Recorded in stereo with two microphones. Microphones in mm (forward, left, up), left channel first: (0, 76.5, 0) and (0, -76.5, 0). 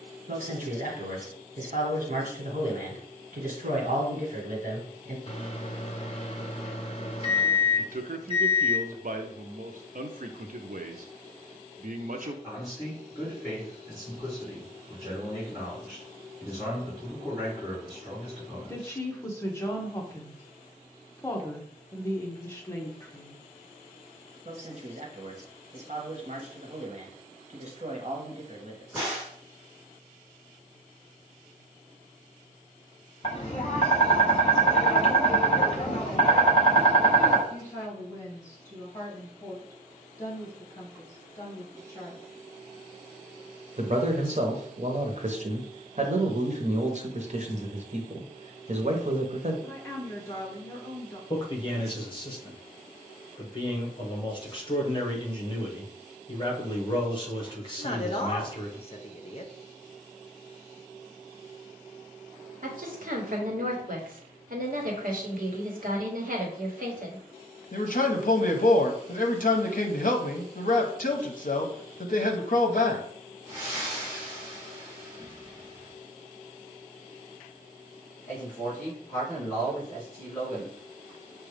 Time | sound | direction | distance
0.3 | a man speaking | 70° right (ahead or behind) | 1.3 m
5.3 | a microwave | 40° left (ahead or behind) | 0.6 m
7.8 | a man speaking | 60° right (ahead or behind) | 0.6 m
12.4 | a man speaking | centre (ahead or behind) | 2.5 m
18.7 | a woman speaking | 20° left (ahead or behind) | 1.0 m
24.4 | a man speaking | 50° right (ahead or behind) | 1.0 m
28.9 | a crack | 10° right (ahead or behind) | 2.5 m
33.2 | tapping | 35° left (ahead or behind) | 0.9 m
37.5 | a woman speaking | 20° left (ahead or behind) | 2.5 m
43.8 | a man speaking | 50° right (ahead or behind) | 0.8 m
49.6 | a woman speaking | 20° left (ahead or behind) | 1.4 m
51.3 | a man speaking | 30° left (ahead or behind) | 1.1 m
57.8 | a man speaking | 40° left (ahead or behind) | 0.7 m
62.6 | a woman speaking | 65° right (ahead or behind) | 1.1 m
67.7 | a man speaking | 60° left (ahead or behind) | 0.7 m
73.5 | breathing | 20° right (ahead or behind) | 1.9 m
78.3 | a man speaking | 15° left (ahead or behind) | 2.5 m